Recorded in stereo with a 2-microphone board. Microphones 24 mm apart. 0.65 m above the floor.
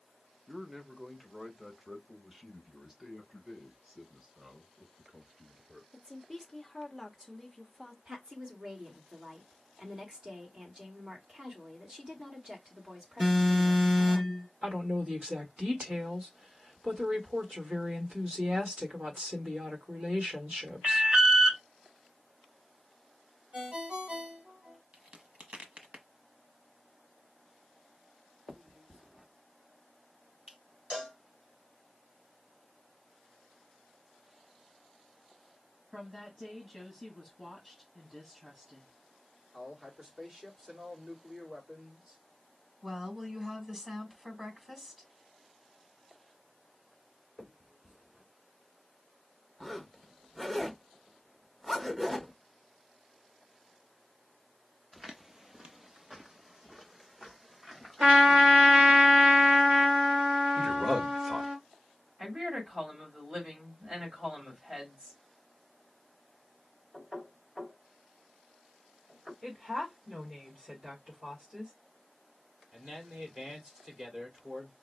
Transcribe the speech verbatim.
"You're never going to ride that dreadful machine of yours day after day," said Miss Howe, of the costume department. "It seemed beastly hard luck to leave your father." Patsy was radiant with delight, and the next day Aunt Jane remarked casually that she did not object to the boy's presence. "I don't know the exact details, but the reports are very enthusiastic about symbiotic relationships." From that day, Josie was watched and distrusted. All hyperspaceships and all nuclear weapons. Well, will you have the samp for breakfast? Peter Rugg thought. I reared a column of the living and a column of heads. "It hath no name," said Doctor Faustus. And then they advanced together toward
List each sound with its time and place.
0.5 s a man speaking: 10° right (ahead or behind), 1.1 m; by 5.8 s 25° right (ahead or behind), 3.5 m
5.9 s a woman speaking: 5° right (ahead or behind), 1.2 m
8.1 s a woman speaking: 40° right (ahead or behind), 1.8 m
13.2 s an alarm: 15° right (ahead or behind), 2.5 m
14.6 s a woman speaking: 55° right (ahead or behind), 1.5 m
20.8 s an alarm: 35° right (ahead or behind), 0.6 m
23.5 s a ringtone: 65° right (ahead or behind), 1.5 m
24.9 s a crack: 55° right (ahead or behind), 0.9 m
28.5 s a finger snap: 40° right (ahead or behind), 1.0 m
30.9 s a cowbell: 50° right (ahead or behind), 3 m
35.9 s a woman speaking: 5° right (ahead or behind), 1.6 m
39.5 s a man speaking: 40° right (ahead or behind), 2 m
42.8 s a woman speaking: 20° right (ahead or behind), 2 m
47.4 s a finger snap: 45° right (ahead or behind), 2.5 m
49.6 s a zipper: centre (ahead or behind), 1.0 m
54.9 s footsteps: 20° right (ahead or behind), 0.7 m
58.0 s a trumpet: 45° right (ahead or behind), 1.6 m
60.6 s a man speaking: 25° right (ahead or behind), 1.8 m
62.2 s a woman speaking: 45° right (ahead or behind), 3.5 m
66.9 s knocking: 30° right (ahead or behind), 2.5 m
69.4 s a woman speaking: 50° right (ahead or behind), 3 m
72.7 s a man speaking: 40° right (ahead or behind), 2.5 m